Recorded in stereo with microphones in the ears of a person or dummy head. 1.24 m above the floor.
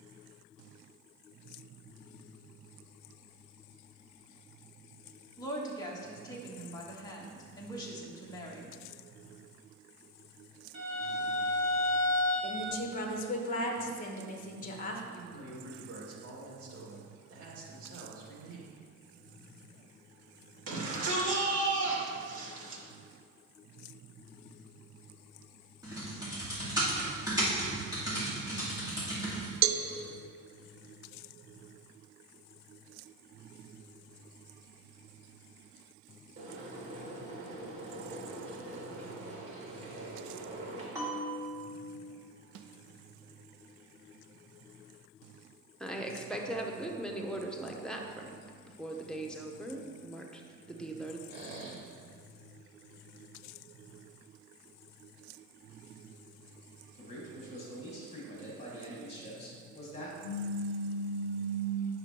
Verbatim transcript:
Lord De Guest has taken him by the hand and wishes him to marry. Then the two brothers were glad to send a messenger after him. They went for his father and stolen and asked themselves for his name. I expect to have a good many orders like that, Frank. Before the day's over, march the dealer. The route which was the least frequented by the enemy's ships was that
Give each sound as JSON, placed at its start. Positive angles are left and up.
{"t": 5.4, "sound": "a woman speaking", "side_deg": 20, "distance_m": 1.0}
{"t": 10.7, "sound": "a violin", "side_deg": -50, "distance_m": 3.0}
{"t": 12.4, "sound": "a woman speaking", "side_deg": 40, "distance_m": 0.9}
{"t": 15.1, "sound": "a man speaking", "side_deg": -75, "distance_m": 2.0}
{"t": 20.7, "sound": "a shout", "side_deg": -75, "distance_m": 2.0}
{"t": 25.8, "sound": "typing on a keyboard", "side_deg": -20, "distance_m": 2.0}
{"t": 29.6, "sound": "a cowbell", "side_deg": -70, "distance_m": 0.6}
{"t": 36.4, "sound": "boiling", "side_deg": -35, "distance_m": 1.5}
{"t": 41.0, "sound": "a bell", "side_deg": -15, "distance_m": 1.8}
{"t": 42.5, "sound": "a snare drum", "side_deg": -70, "distance_m": 0.5}
{"t": 45.8, "sound": "a woman speaking", "side_deg": 5, "distance_m": 0.7}
{"t": 51.3, "sound": "a squeak", "side_deg": -35, "distance_m": 1.7}
{"t": 57.0, "sound": "a man speaking", "side_deg": 30, "distance_m": 2.5}
{"t": 60.2, "sound": "a pop", "side_deg": 75, "distance_m": 0.6}